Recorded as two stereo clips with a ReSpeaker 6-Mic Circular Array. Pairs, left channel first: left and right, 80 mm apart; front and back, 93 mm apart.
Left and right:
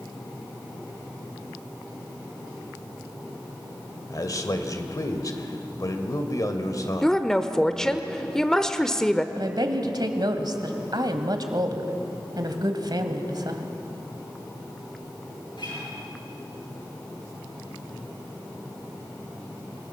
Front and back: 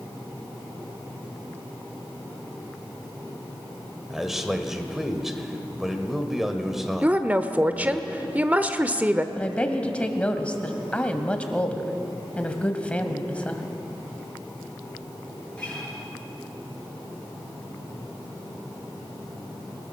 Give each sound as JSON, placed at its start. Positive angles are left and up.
{"t": 4.1, "sound": "a man speaking", "azimuth_deg": 95, "distance_m": 1.6}
{"t": 7.0, "sound": "a woman speaking", "azimuth_deg": 155, "distance_m": 0.9}
{"t": 9.3, "sound": "a woman speaking", "azimuth_deg": -75, "distance_m": 1.8}
{"t": 15.6, "sound": "a guitar", "azimuth_deg": 80, "distance_m": 7.0}